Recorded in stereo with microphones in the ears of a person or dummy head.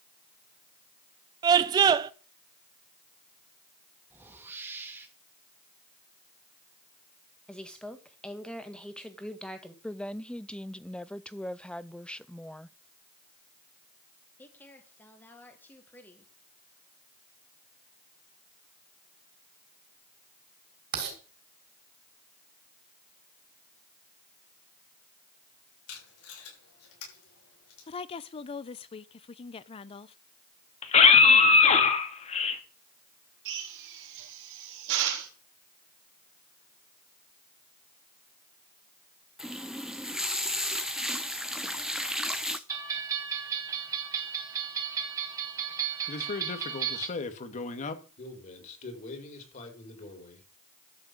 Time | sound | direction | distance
1.4 | a scream | 20° right (ahead or behind) | 0.6 m
4.1 | a whoosh | 10° right (ahead or behind) | 2 m
7.5 | a woman speaking | 5° left (ahead or behind) | 1.6 m
9.8 | a woman speaking | 5° left (ahead or behind) | 0.5 m
14.4 | a woman speaking | 10° left (ahead or behind) | 1.9 m
20.9 | writing | 55° right (ahead or behind) | 4 m
25.9 | tape being pulled | 90° left | 6.5 m
27.9 | a woman speaking | 30° left (ahead or behind) | 0.6 m
30.8 | a scream | 35° left (ahead or behind) | 2.5 m
33.5 | a drill | 70° right (ahead or behind) | 3.5 m
39.4 | a running tap | 5° right (ahead or behind) | 0.7 m
42.7 | a bell | 15° right (ahead or behind) | 1.8 m
46.1 | a man speaking | 40° left (ahead or behind) | 1.9 m
48.2 | a man speaking | 40° left (ahead or behind) | 4 m